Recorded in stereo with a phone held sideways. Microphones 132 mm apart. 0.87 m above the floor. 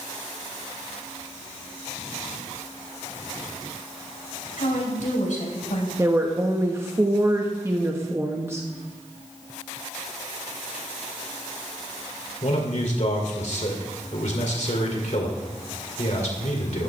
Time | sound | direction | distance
4.6 | a woman speaking | 80° left | 3.5 m
6.0 | a woman speaking | 20° right (ahead or behind) | 1.2 m
12.4 | a man speaking | 60° left (ahead or behind) | 2.5 m